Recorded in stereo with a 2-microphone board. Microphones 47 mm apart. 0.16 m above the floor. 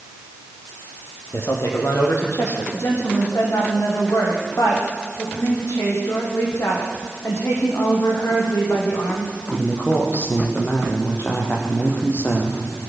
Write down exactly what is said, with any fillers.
Guess I'll take a run over to check it. The gentleman said not another word, but, listening to Chase, George reached out, and taking Oliver hurriedly by the arm. In the court seems the matter in which I have no concern.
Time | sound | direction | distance
1.3 | a man speaking | 75° left (ahead or behind) | 5.5 m
2.7 | a woman speaking | 80° left | 7.5 m
9.5 | a man speaking | 35° left (ahead or behind) | 5.5 m